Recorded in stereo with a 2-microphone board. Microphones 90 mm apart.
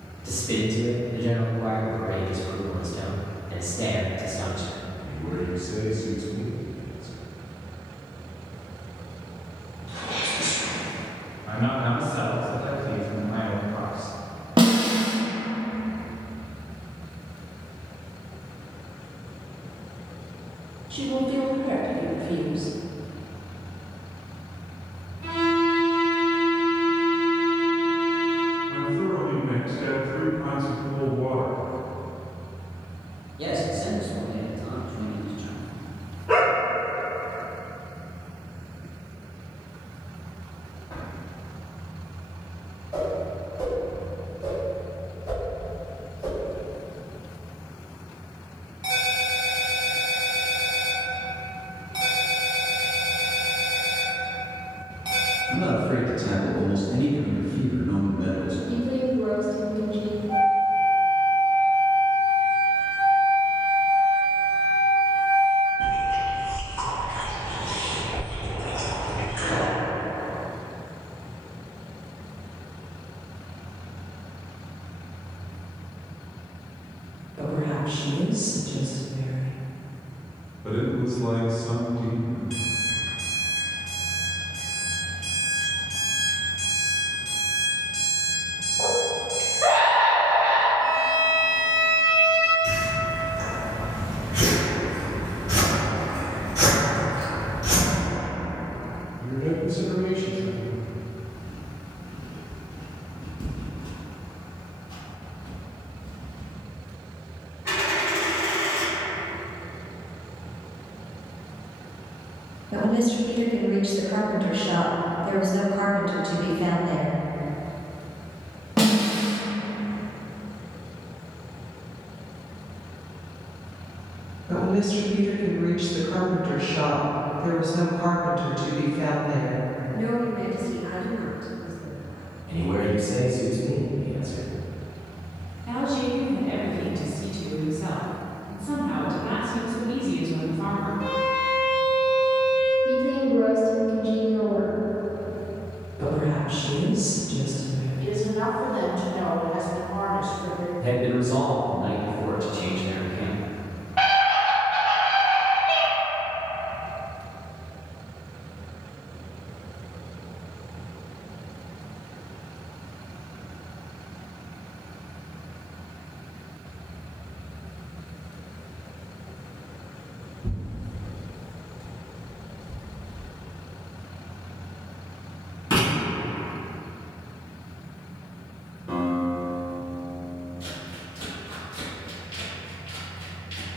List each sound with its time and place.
0.2 s a man speaking: 30° left (ahead or behind), 0.9 m
5.0 s a man speaking: 55° left (ahead or behind), 1.5 m
9.9 s a sneeze: 50° right (ahead or behind), 0.7 m
11.4 s a man speaking: 60° left (ahead or behind), 1.5 m
14.6 s a snare drum: 60° right (ahead or behind), 0.5 m
20.9 s a woman speaking: 65° right (ahead or behind), 0.6 m
25.2 s a violin: 30° right (ahead or behind), 1.4 m
28.7 s a man speaking: 50° left (ahead or behind), 1.3 m
33.4 s a man speaking: 60° right (ahead or behind), 0.6 m
36.3 s a dog barking: 5° right (ahead or behind), 0.8 m
40.9 s a drawer: 45° left (ahead or behind), 0.7 m
42.9 s a whoosh: 35° right (ahead or behind), 1.2 m
48.8 s a ringtone: 50° right (ahead or behind), 0.5 m
55.5 s a man speaking: 50° right (ahead or behind), 1.0 m
58.7 s a woman speaking: 60° right (ahead or behind), 0.7 m
60.3 s a flute: 20° right (ahead or behind), 1.1 m
65.8 s chewing: 20° left (ahead or behind), 0.9 m
77.4 s a woman speaking: 50° right (ahead or behind), 1.0 m
80.6 s a man speaking: 5° left (ahead or behind), 0.8 m
82.5 s an alarm clock: 5° left (ahead or behind), 0.8 m
88.8 s a scream: 25° right (ahead or behind), 0.7 m
90.8 s a violin: 25° left (ahead or behind), 1.3 m
92.6 s a whoosh: 40° right (ahead or behind), 1.5 m
99.2 s a man speaking: 25° right (ahead or behind), 1.1 m
101.3 s writing: 45° left (ahead or behind), 0.5 m
107.6 s a dropped coin: 25° right (ahead or behind), 1.2 m
112.7 s a woman speaking: 65° right (ahead or behind), 0.6 m
118.8 s a snare drum: centre (ahead or behind), 0.7 m
124.5 s a woman speaking: 5° left (ahead or behind), 1.3 m
129.9 s a woman speaking: 65° right (ahead or behind), 1.2 m
132.5 s a man speaking: 80° right, 1.0 m
135.7 s a woman speaking: 10° left (ahead or behind), 1.5 m
141.0 s a violin: 10° left (ahead or behind), 1.2 m
142.8 s a woman speaking: 15° left (ahead or behind), 1.0 m
146.0 s a woman speaking: 20° left (ahead or behind), 1.2 m
148.0 s a woman speaking: 70° left (ahead or behind), 1.2 m
150.8 s a man speaking: 30° right (ahead or behind), 0.7 m
154.0 s a scream: 10° left (ahead or behind), 1.5 m
170.4 s tearing paper: 55° right (ahead or behind), 0.7 m
175.7 s writing: 45° left (ahead or behind), 1.5 m
178.9 s a guitar: 10° right (ahead or behind), 1.0 m
180.6 s crumpling: 60° left (ahead or behind), 1.3 m